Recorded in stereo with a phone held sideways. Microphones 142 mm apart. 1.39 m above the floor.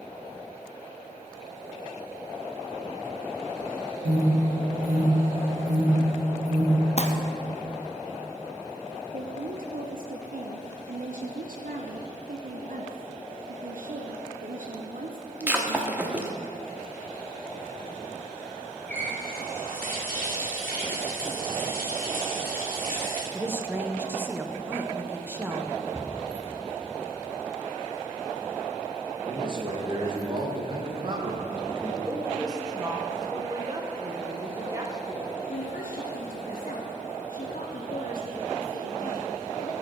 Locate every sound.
4.0 s an alarm: 80° right, 2 m
7.0 s crumpling: 45° left (ahead or behind), 0.6 m
9.1 s a woman speaking: 70° right (ahead or behind), 0.7 m
15.4 s breaking glass: 15° right (ahead or behind), 0.9 m
18.9 s a running tap: 80° right, 2.5 m
23.3 s a woman speaking: 15° right (ahead or behind), 0.7 m
25.9 s a cupboard door: 25° right (ahead or behind), 1.0 m
29.2 s a man speaking: 35° right (ahead or behind), 1.5 m
32.0 s a woman speaking: 25° right (ahead or behind), 1.1 m
35.5 s a woman speaking: 75° left (ahead or behind), 0.8 m